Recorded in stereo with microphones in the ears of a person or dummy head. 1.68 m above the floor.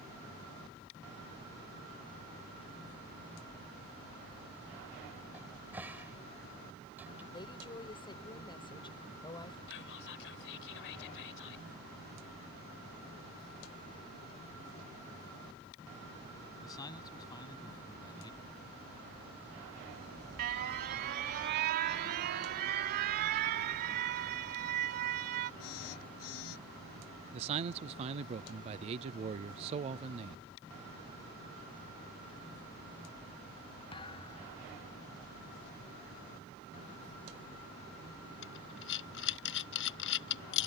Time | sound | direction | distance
5.3 | a cupboard door | 10° right (ahead or behind) | ?
7.3 | a woman speaking | 25° left (ahead or behind) | ?
9.7 | whispering | 65° left (ahead or behind) | ?
16.6 | a man speaking | 20° left (ahead or behind) | ?
19.9 | an alarm | 50° right (ahead or behind) | ?
25.6 | a phone buzzing | 75° left (ahead or behind) | ?
27.3 | a man speaking | 35° right (ahead or behind) | ?
33.9 | a thud | 25° left (ahead or behind) | ?
38.4 | breathing | 65° left (ahead or behind) | ?